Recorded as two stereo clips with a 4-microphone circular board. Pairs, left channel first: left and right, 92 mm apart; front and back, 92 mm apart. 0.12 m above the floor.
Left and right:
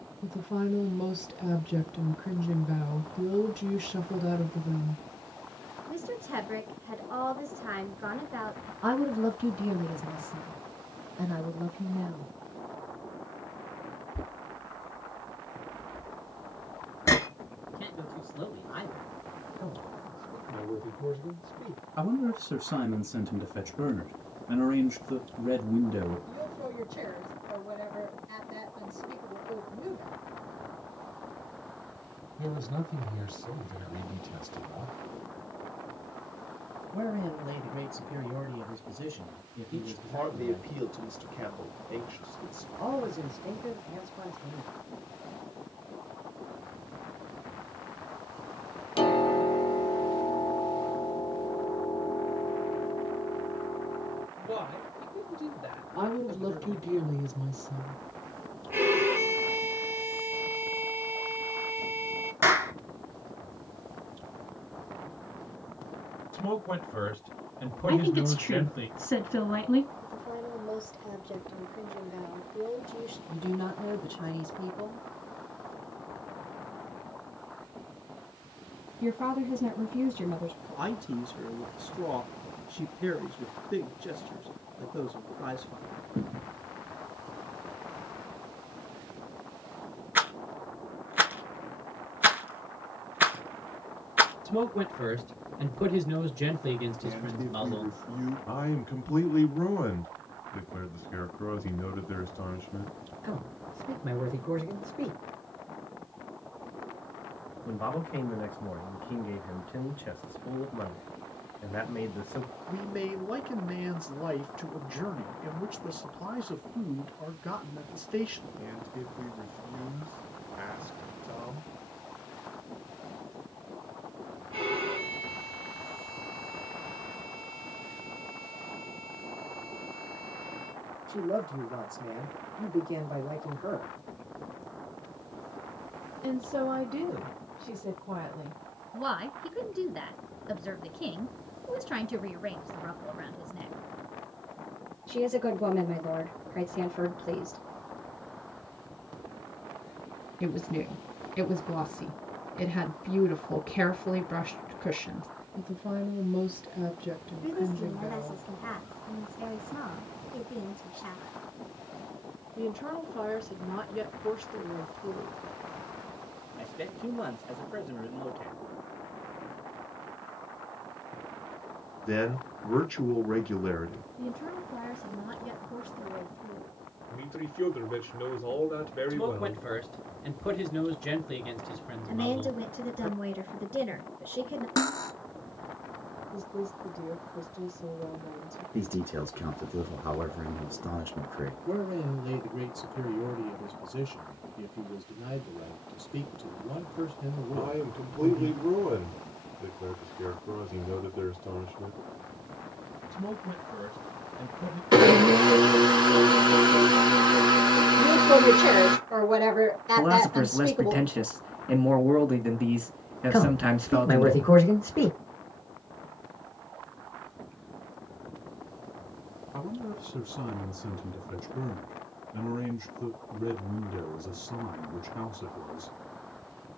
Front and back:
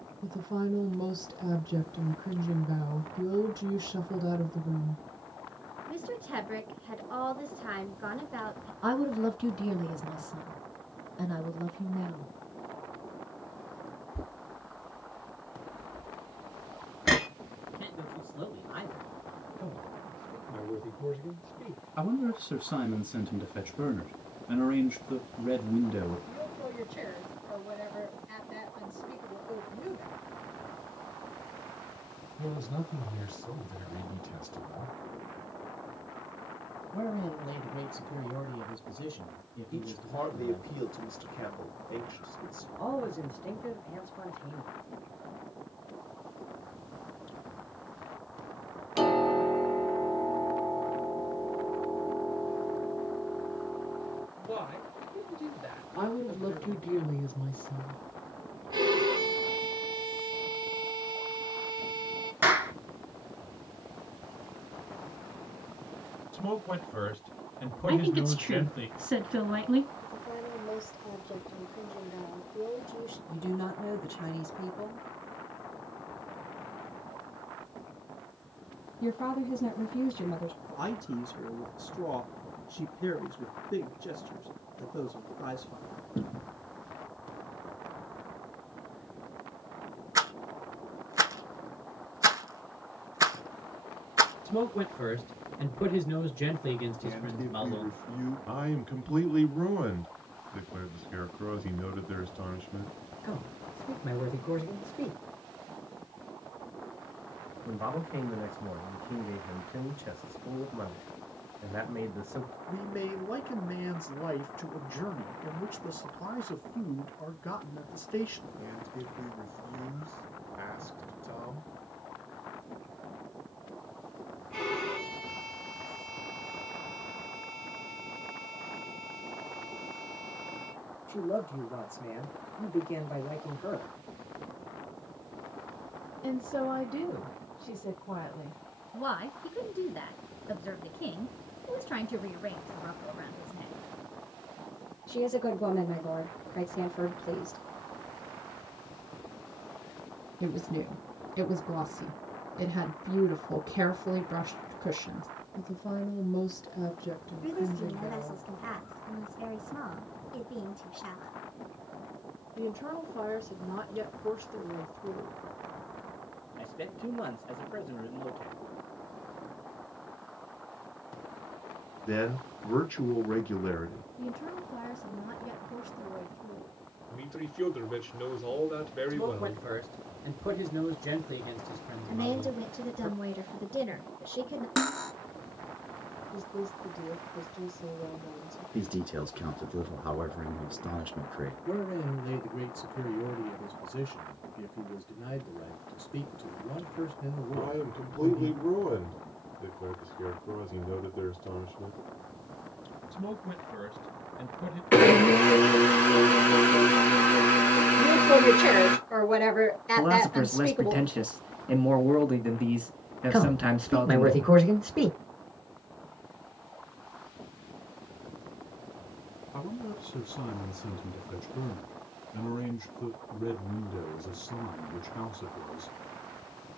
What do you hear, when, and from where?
0.2 s a woman speaking: 175° right, 1.6 m
5.9 s a woman speaking: 125° right, 1.3 m
8.8 s a woman speaking: 120° right, 1.2 m
14.2 s knocking: 95° left, 1.0 m
17.7 s a man speaking: 135° left, 1.9 m
19.6 s a man speaking: 70° right, 2.5 m
22.0 s a man speaking: 105° right, 2.0 m
26.3 s a woman speaking: 85° right, 2 m
32.4 s a man speaking: 45° right, 3 m
36.9 s a man speaking: 35° right, 3 m
39.7 s a man speaking: 40° right, 2.5 m
42.8 s a man speaking: 55° right, 1.8 m
49.0 s a piano: 90° left, 0.8 m
54.4 s a woman speaking: 70° right, 2.5 m
56.0 s a woman speaking: 65° right, 2 m
58.7 s a violin: 155° right, 0.9 m
62.4 s a clap: 130° right, 1.0 m
66.3 s a man speaking: 45° left, 1.5 m
67.9 s a woman speaking: 115° left, 1.7 m
70.0 s a woman speaking: 45° right, 2.5 m
73.3 s a woman speaking: 50° right, 3 m
79.0 s a woman speaking: 35° right, 2.5 m
80.6 s a man speaking: 15° right, 2 m
86.2 s a thud: 80° right, 1.7 m
90.2 s a rattle: 150° right, 0.5 m
94.5 s a man speaking: 50° right, 2.5 m
97.0 s a man speaking: 60° right, 1.6 m
98.5 s a man speaking: 110° left, 1.4 m
103.2 s a man speaking: 45° right, 2 m
107.7 s a man speaking: 145° left, 1.3 m
112.7 s a man speaking: 25° right, 1.3 m
118.6 s a man speaking: 145° right, 1.2 m
124.5 s a violin: 85° right, 1.9 m
131.1 s a man speaking: 55° right, 2 m
136.2 s a woman speaking: 45° right, 2.5 m
138.9 s a woman speaking: 15° right, 1.1 m
145.1 s a woman speaking: 25° right, 1.6 m
150.4 s a woman speaking: 165° left, 1.6 m
155.6 s a woman speaking: 25° right, 1.7 m
157.4 s a woman speaking: 115° left, 1.4 m
162.6 s a woman speaking: 165° right, 1.4 m
166.6 s a man speaking: straight ahead, 1.4 m
172.1 s a man speaking: 30° left, 1.1 m
174.2 s a woman speaking: 20° left, 1.8 m
177.1 s a man speaking: 80° left, 1.6 m
179.1 s a man speaking: 165° left, 1.6 m
182.1 s a woman speaking: 140° right, 1.3 m
184.8 s cutlery clinking: 85° left, 0.9 m
186.3 s a woman speaking: 90° right, 1.9 m
188.7 s a man speaking: 120° right, 1.2 m
191.7 s a man speaking: 55° right, 1.9 m
197.5 s a man speaking: 40° right, 3 m
203.1 s a man speaking: 90° right, 2.0 m
204.9 s a blender: 65° right, 1.6 m
208.0 s a woman speaking: 75° right, 1.7 m
210.0 s a man speaking: 135° right, 1.1 m
213.3 s a man speaking: 105° left, 1.4 m
219.5 s a man speaking: 40° right, 3 m